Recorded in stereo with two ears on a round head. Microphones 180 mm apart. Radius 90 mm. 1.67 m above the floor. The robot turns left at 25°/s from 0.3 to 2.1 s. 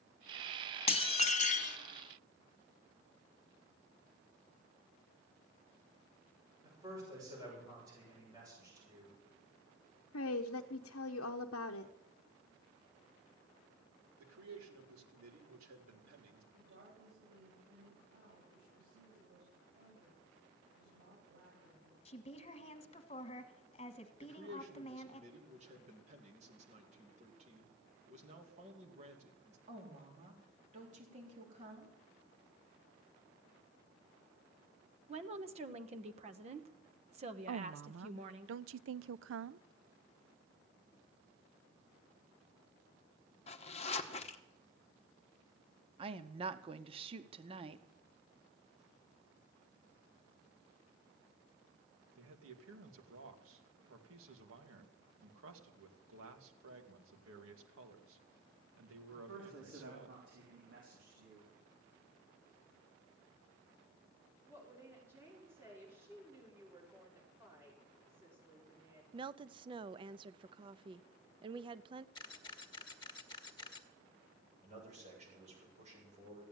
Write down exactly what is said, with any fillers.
First, I said I would not take any message to you. Pray, let me tell you all about it. The creation of this committee, which had been pending. The darkness of the infinite power which precedes those pleasure was not lacking. She beat her hands before her, as if beating off the man. The creation of this committee, which had been pending since nineteen thirteen, was now finally granted. Oh, Mama, don't you think he'll come? When will Mister Lincoln be president? Sylvia oh, asked Mama, a few mornings. Don't you think he'll come? I am not going to shoot tonight. They had the appearance of rocks or pieces of iron encrusted with glass fragments of various colors, and they were of every size. I would not take any message to you. What would Aunt Jane say if she knew you were going to fight? Cicely demanded. Melted snow answered for coffee, and we had plenty. Another section was for pushing forward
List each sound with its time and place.
0.9 s dishes clattering: 30° left (ahead or behind), 1.3 m; by 1.8 s 45° left (ahead or behind), 1.3 m
6.6 s a man speaking: 20° right (ahead or behind), 7.5 m
10.1 s a woman speaking: 80° left, 0.7 m
14.2 s a man speaking: 80° right, 3 m
16.5 s a woman speaking: 70° right (ahead or behind), 8 m
22.1 s a woman speaking: 35° left (ahead or behind), 1.6 m
24.2 s a man speaking: 35° right (ahead or behind), 3 m
29.7 s a woman speaking: 40° right (ahead or behind), 4 m
35.1 s a woman speaking: 35° right (ahead or behind), 1.1 m
37.5 s a woman speaking: 70° right (ahead or behind), 0.5 m
43.5 s a zipper: 35° left (ahead or behind), 1.0 m
46.0 s a woman speaking: 30° right (ahead or behind), 0.9 m
52.2 s a man speaking: 80° right, 2 m
59.1 s a man speaking: 70° right (ahead or behind), 4.5 m
64.5 s a woman speaking: 15° right (ahead or behind), 5.5 m
69.1 s a woman speaking: 25° right (ahead or behind), 0.5 m
72.2 s a camera shutter: 25° left (ahead or behind), 1.5 m
74.6 s a man speaking: 40° right (ahead or behind), 8 m